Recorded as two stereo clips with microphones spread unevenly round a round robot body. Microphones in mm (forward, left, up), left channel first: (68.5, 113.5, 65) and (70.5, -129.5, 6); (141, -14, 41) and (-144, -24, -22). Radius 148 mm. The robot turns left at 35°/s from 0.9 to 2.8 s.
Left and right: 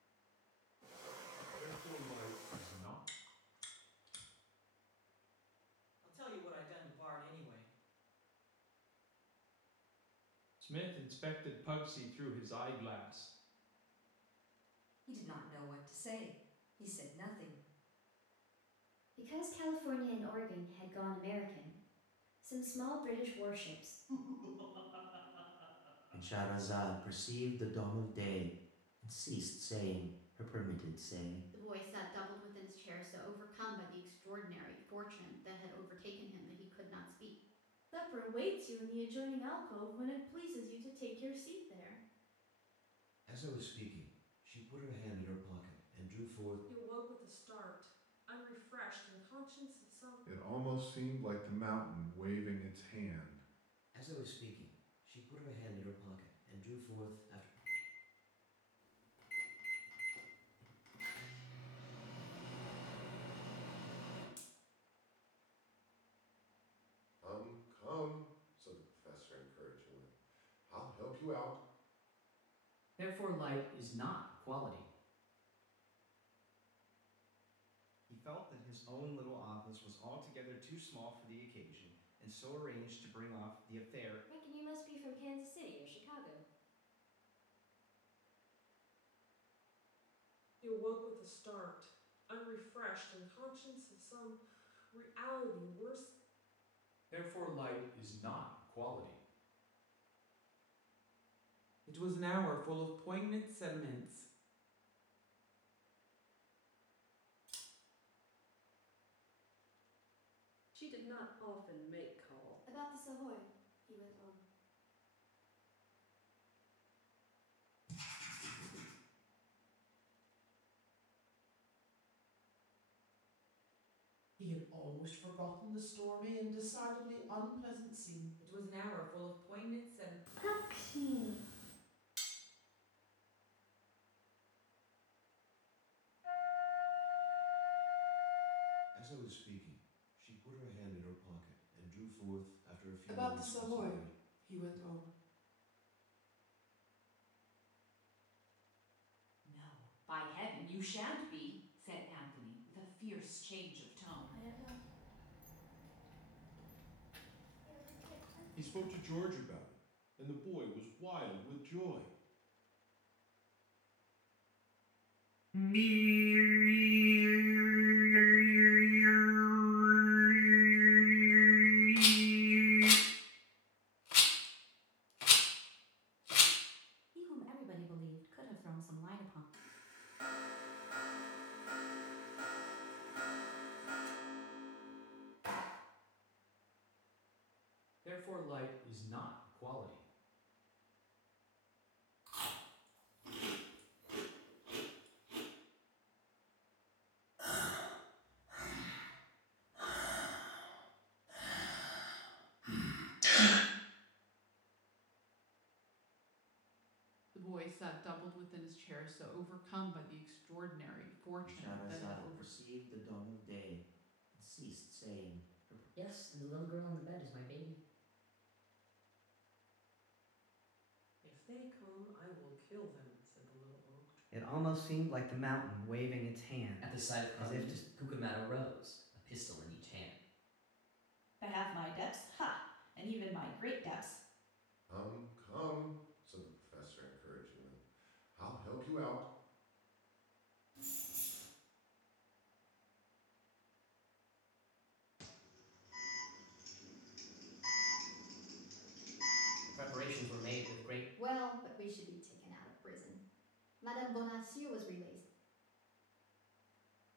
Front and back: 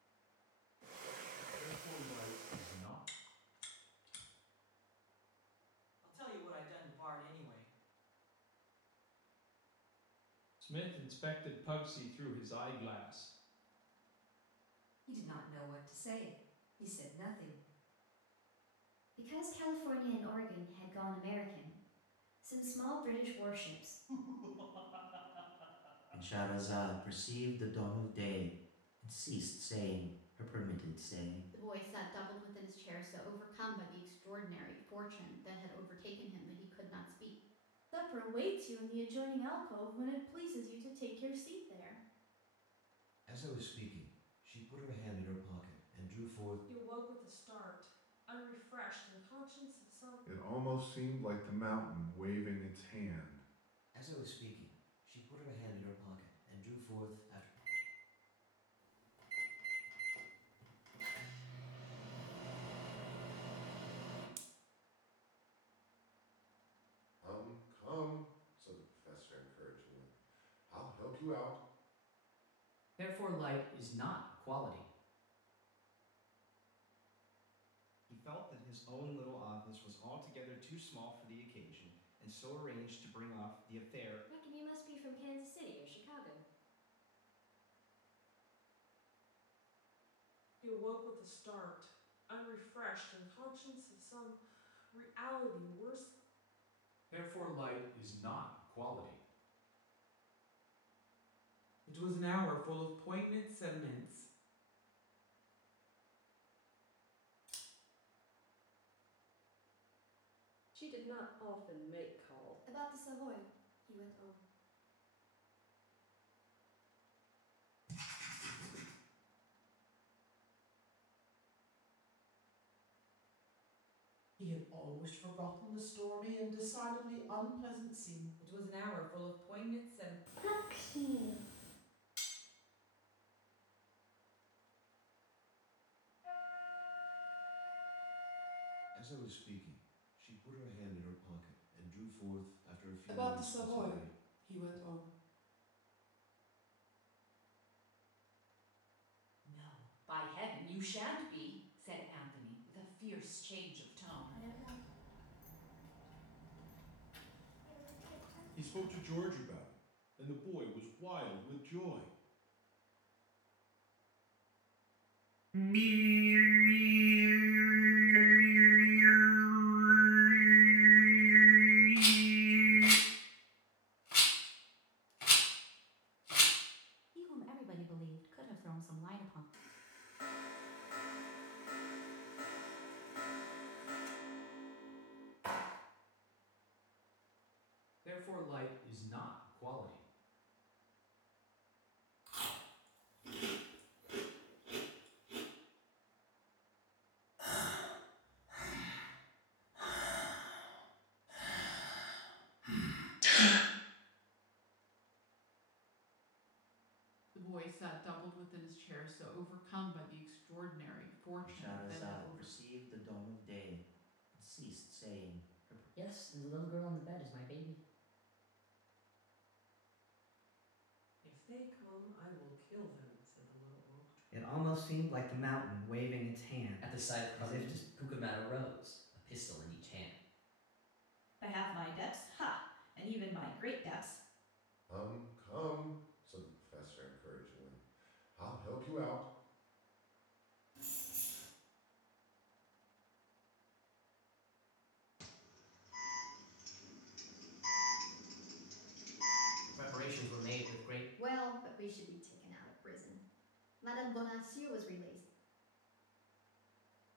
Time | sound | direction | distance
1.6 | a man speaking | 20° left | 1.7 m
3.1 | chewing | 10° left | 0.8 m
6.0 | a man speaking | 30° left | 1.8 m
10.6 | a man speaking | 80° right | 0.8 m
15.1 | a woman speaking | 5° right | 1.6 m
19.2 | a woman speaking | 50° left | 1.9 m
24.1 | laughter | 100° right | 1.6 m
26.1 | a man speaking | straight ahead | 0.9 m
31.5 | a woman speaking | 85° right | 1.4 m
37.9 | a woman speaking | 160° right | 1.5 m
43.3 | a man speaking | 105° right | 1.9 m
46.7 | a woman speaking | 100° right | 1.8 m
50.3 | a man speaking | 95° right | 0.9 m
53.9 | a man speaking | 90° left | 1.1 m
57.6 | a microwave | 140° left | 1.0 m
64.4 | a pop | 160° left | 0.6 m
67.2 | a man speaking | 20° left | 1.6 m
73.0 | a man speaking | 120° right | 1.4 m
78.1 | a man speaking | 65° right | 0.9 m
84.3 | a woman speaking | 35° left | 0.9 m
90.6 | a woman speaking | 20° left | 1.9 m
97.1 | a man speaking | 35° left | 1.6 m
101.9 | a woman speaking | 25° right | 0.9 m
107.5 | scissors | 90° right | 1.3 m
110.8 | a woman speaking | 85° left | 0.8 m
112.7 | a woman speaking | 175° right | 1.1 m
117.9 | writing | 165° left | 0.9 m
124.4 | a woman speaking | 110° right | 1.9 m
128.4 | a woman speaking | 75° right | 1.3 m
130.3 | a child speaking | 75° left | 0.8 m
132.2 | cutlery clinking | 5° right | 1.4 m
136.2 | a flute | 60° left | 0.7 m
138.9 | a man speaking | 75° right | 1.1 m
143.1 | a woman speaking | 75° left | 1.1 m
149.4 | a woman speaking | 150° left | 1.1 m
154.1 | a child speaking | 10° right | 1.2 m
158.6 | a man speaking | 135° right | 0.9 m
165.5 | singing | 120° left | 0.6 m
172.0 | a rattle | 65° left | 0.6 m
177.2 | a woman speaking | 110° right | 0.8 m
179.5 | a chime | 20° right | 1.0 m
185.4 | a clap | 105° right | 1.3 m
188.1 | a man speaking | 20° left | 1.0 m
192.3 | chewing | 110° right | 1.1 m
197.4 | a gasp | 5° left | 1.7 m
203.2 | a gasp | 10° left | 0.7 m
207.3 | a woman speaking | 30° right | 1.0 m
211.4 | a man speaking | 115° right | 1.1 m
216.0 | a man speaking | 70° right | 1.1 m
221.2 | a woman speaking | 5° left | 1.5 m
224.3 | a man speaking | 35° right | 0.9 m
226.8 | a man speaking | 70° right | 1.5 m
231.4 | a woman speaking | 30° left | 2.0 m
234.9 | a man speaking | 95° right | 1.6 m
240.8 | keys jangling | 110° right | 1.4 m
245.2 | an alarm | 70° left | 1.9 m
249.7 | a man speaking | 15° right | 1.9 m
251.2 | a woman speaking | 15° left | 1.2 m